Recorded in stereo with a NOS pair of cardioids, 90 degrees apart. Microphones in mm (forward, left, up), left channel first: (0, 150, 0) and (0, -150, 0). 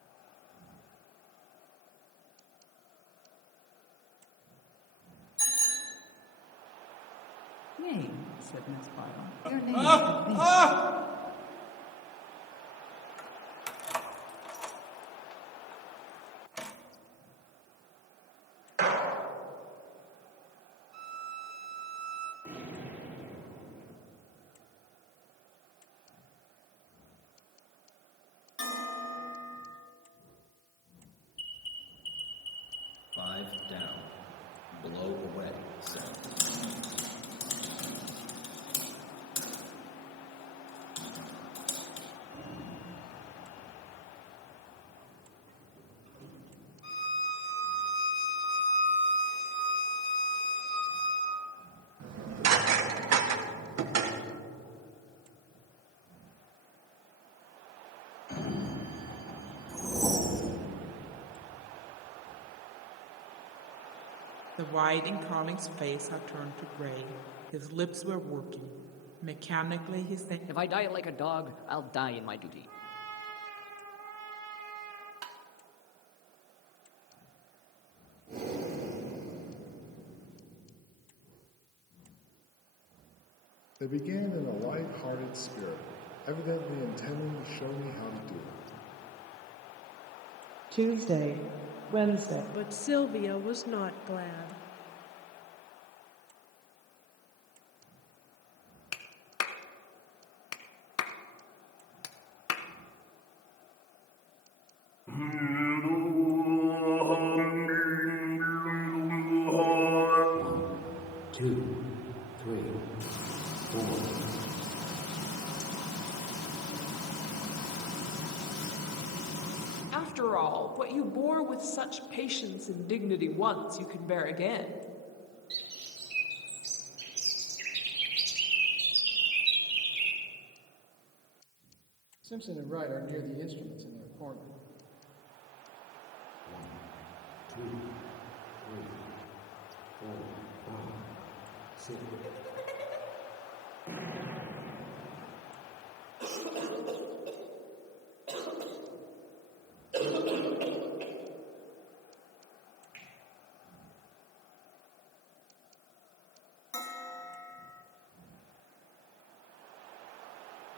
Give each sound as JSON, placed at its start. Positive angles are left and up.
{"t": 5.4, "sound": "a bicycle bell", "azimuth_deg": 15, "distance_m": 6.0}
{"t": 7.8, "sound": "a woman speaking", "azimuth_deg": 55, "distance_m": 1.0}
{"t": 9.4, "sound": "a scream", "azimuth_deg": 0, "distance_m": 2.5}
{"t": 13.2, "sound": "keys jangling", "azimuth_deg": 0, "distance_m": 1.3}
{"t": 18.8, "sound": "a gunshot", "azimuth_deg": -35, "distance_m": 5.0}
{"t": 20.9, "sound": "a violin", "azimuth_deg": -65, "distance_m": 1.6}
{"t": 22.4, "sound": "an explosion", "azimuth_deg": -5, "distance_m": 3.5}
{"t": 28.6, "sound": "a bell", "azimuth_deg": 45, "distance_m": 6.0}
{"t": 31.4, "sound": "an alarm", "azimuth_deg": 35, "distance_m": 5.5}
{"t": 33.2, "sound": "a man speaking", "azimuth_deg": 65, "distance_m": 1.9}
{"t": 35.9, "sound": "typing on a keyboard", "azimuth_deg": 45, "distance_m": 4.5}
{"t": 42.3, "sound": "a sliding door", "azimuth_deg": -25, "distance_m": 4.5}
{"t": 46.8, "sound": "a violin", "azimuth_deg": 40, "distance_m": 5.0}
{"t": 52.0, "sound": "dishes clattering", "azimuth_deg": -60, "distance_m": 1.7}
{"t": 58.3, "sound": "a sliding door", "azimuth_deg": 35, "distance_m": 3.0}
{"t": 59.7, "sound": "a whoosh", "azimuth_deg": 0, "distance_m": 4.5}
{"t": 64.6, "sound": "a woman speaking", "azimuth_deg": -45, "distance_m": 1.1}
{"t": 70.5, "sound": "a man speaking", "azimuth_deg": 60, "distance_m": 0.5}
{"t": 72.7, "sound": "a trumpet", "azimuth_deg": -65, "distance_m": 2.0}
{"t": 75.2, "sound": "tapping", "azimuth_deg": -50, "distance_m": 1.3}
{"t": 78.3, "sound": "breathing", "azimuth_deg": -30, "distance_m": 3.0}
{"t": 83.8, "sound": "a man speaking", "azimuth_deg": 30, "distance_m": 1.3}
{"t": 90.7, "sound": "a woman speaking", "azimuth_deg": -20, "distance_m": 0.7}
{"t": 92.5, "sound": "a woman speaking", "azimuth_deg": 35, "distance_m": 0.5}
{"t": 98.9, "sound": "a clap", "azimuth_deg": 55, "distance_m": 0.9}
{"t": 105.1, "sound": "singing", "azimuth_deg": 5, "distance_m": 1.9}
{"t": 110.3, "sound": "a man speaking", "azimuth_deg": 15, "distance_m": 4.5}
{"t": 113.0, "sound": "frying", "azimuth_deg": 60, "distance_m": 5.0}
{"t": 119.9, "sound": "a woman speaking", "azimuth_deg": 70, "distance_m": 1.1}
{"t": 125.5, "sound": "a bird", "azimuth_deg": -35, "distance_m": 5.5}
{"t": 132.2, "sound": "a man speaking", "azimuth_deg": -15, "distance_m": 1.7}
{"t": 136.5, "sound": "a man speaking", "azimuth_deg": 15, "distance_m": 4.5}
{"t": 142.1, "sound": "laughter", "azimuth_deg": 50, "distance_m": 3.5}
{"t": 143.9, "sound": "an explosion", "azimuth_deg": -5, "distance_m": 1.2}
{"t": 146.2, "sound": "a cough", "azimuth_deg": -25, "distance_m": 4.5}
{"t": 152.9, "sound": "a finger snap", "azimuth_deg": -5, "distance_m": 6.0}
{"t": 156.7, "sound": "a bell", "azimuth_deg": 10, "distance_m": 1.1}